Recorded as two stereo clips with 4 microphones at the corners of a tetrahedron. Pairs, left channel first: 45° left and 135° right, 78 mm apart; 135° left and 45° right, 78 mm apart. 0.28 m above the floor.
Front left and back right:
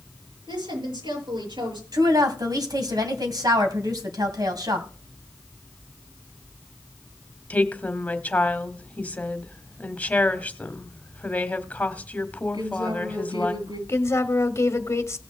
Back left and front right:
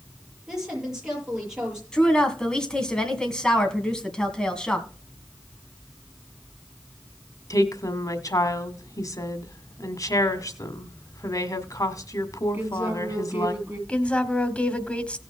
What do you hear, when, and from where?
0.5 s a woman speaking: 125° right, 7 m
1.9 s a woman speaking: 145° right, 2.5 m
7.5 s a woman speaking: 110° left, 1.5 m
12.5 s a woman speaking: 110° right, 6 m
13.9 s a woman speaking: 70° left, 1.2 m